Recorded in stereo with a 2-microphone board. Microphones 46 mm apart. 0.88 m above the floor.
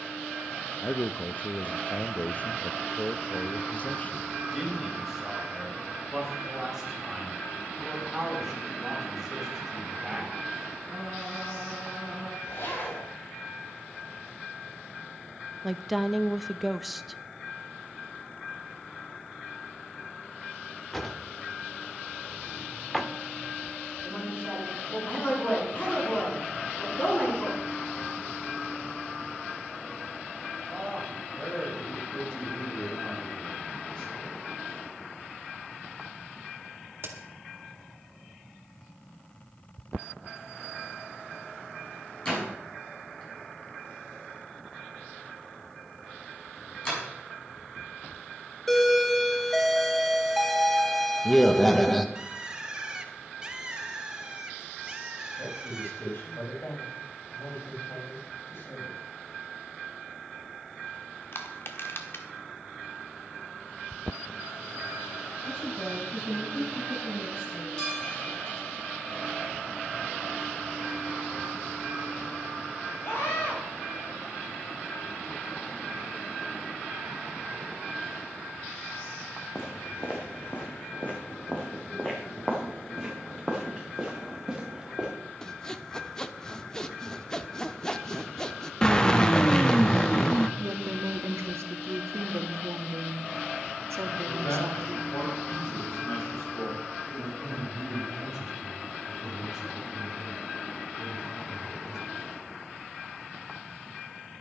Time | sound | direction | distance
0.8 | a man speaking | 35° left (ahead or behind) | 0.6 m
4.5 | a man speaking | 5° right (ahead or behind) | 4.5 m
10.9 | singing | 10° left (ahead or behind) | 5.5 m
12.5 | a zipper | 60° left (ahead or behind) | 7 m
15.6 | a woman speaking | centre (ahead or behind) | 0.5 m
20.9 | a drawer | 5° left (ahead or behind) | 0.9 m
24.0 | a woman speaking | 35° left (ahead or behind) | 9.5 m
30.7 | a man speaking | 20° left (ahead or behind) | 5 m
37.0 | a crack | 55° right (ahead or behind) | 1.9 m
42.2 | a door slam | 20° left (ahead or behind) | 6 m
48.7 | a doorbell | 5° left (ahead or behind) | 1.0 m
52.1 | a bird | 15° right (ahead or behind) | 1.2 m
55.4 | a woman speaking | 60° left (ahead or behind) | 4 m
61.3 | crushing | 55° left (ahead or behind) | 1.4 m
65.4 | a woman speaking | 20° left (ahead or behind) | 6 m
67.8 | a bell | 25° left (ahead or behind) | 9 m
73.0 | a scream | 60° left (ahead or behind) | 5 m
79.5 | footsteps | 55° left (ahead or behind) | 3 m
85.4 | sawing | 15° left (ahead or behind) | 0.8 m
88.8 | a drill | 20° left (ahead or behind) | 0.7 m
90.6 | a woman speaking | 70° right (ahead or behind) | 1.4 m
94.3 | a man speaking | 65° left (ahead or behind) | 5 m
97.1 | a man speaking | 5° right (ahead or behind) | 5 m